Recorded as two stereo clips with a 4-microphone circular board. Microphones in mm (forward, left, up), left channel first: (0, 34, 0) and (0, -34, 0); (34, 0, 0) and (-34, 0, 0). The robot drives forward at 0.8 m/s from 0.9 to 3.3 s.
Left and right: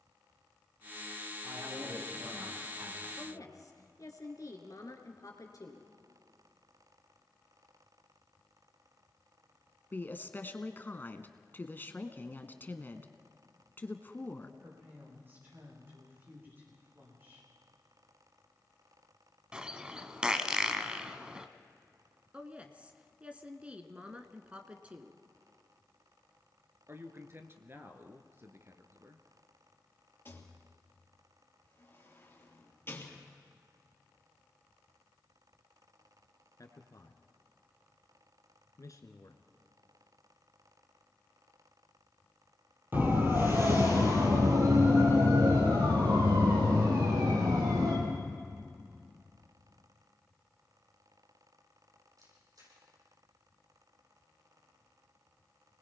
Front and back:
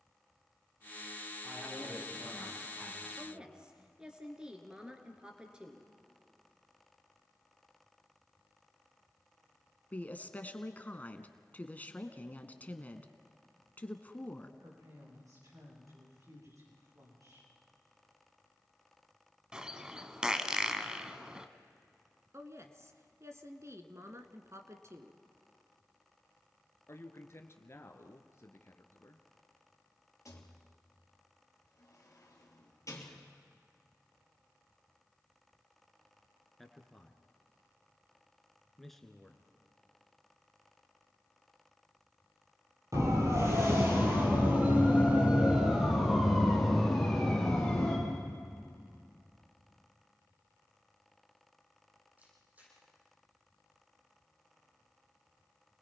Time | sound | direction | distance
1.4 | a man speaking | 105° right | 9 m
3.2 | a woman speaking | 105° left | 3 m
9.9 | a woman speaking | 50° left | 1.3 m
14.6 | a woman speaking | 145° right | 9 m
19.5 | a bird | 130° right | 1.1 m
22.3 | a woman speaking | 155° right | 1.8 m
26.9 | a man speaking | 40° right | 2 m
30.2 | a rattle | 35° left | 3 m
36.6 | a man speaking | 85° left | 2 m
42.9 | a siren | 145° right | 4.5 m
52.2 | a camera shutter | 110° right | 9 m